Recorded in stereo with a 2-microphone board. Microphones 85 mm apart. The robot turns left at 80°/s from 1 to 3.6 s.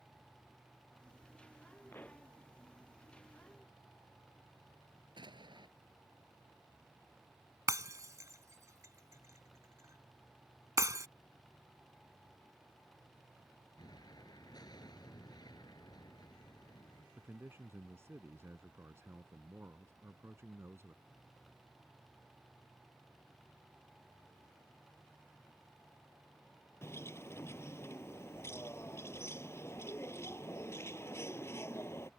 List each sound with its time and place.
1.9 s a pop: 30° left (ahead or behind); by 2.3 s centre (ahead or behind)
5.2 s an explosion: 70° right (ahead or behind)
7.7 s breaking glass: 40° right (ahead or behind)
13.8 s an explosion: 55° left (ahead or behind)
17.1 s a man speaking: 30° right (ahead or behind)
26.8 s a bird: 30° left (ahead or behind)